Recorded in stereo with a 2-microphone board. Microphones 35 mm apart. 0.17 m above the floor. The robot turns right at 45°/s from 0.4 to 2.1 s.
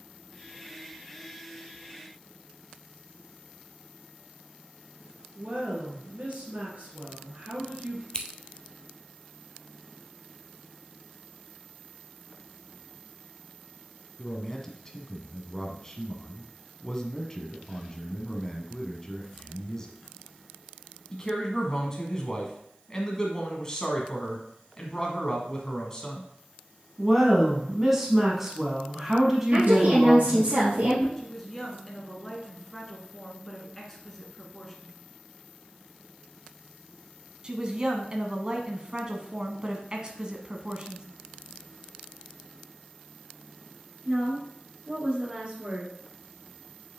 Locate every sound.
5.3 s a woman speaking: 50° right (ahead or behind), 2.5 m
8.1 s scissors: 30° left (ahead or behind), 0.9 m
14.2 s a man speaking: 15° left (ahead or behind), 1.0 m
21.1 s a man speaking: 20° left (ahead or behind), 1.4 m
27.0 s a woman speaking: 10° right (ahead or behind), 1.2 m
29.5 s a woman speaking: 55° right (ahead or behind), 3 m
31.2 s a woman speaking: 10° left (ahead or behind), 1.8 m
37.4 s a woman speaking: 30° right (ahead or behind), 1.1 m
44.0 s a woman speaking: 40° right (ahead or behind), 2.5 m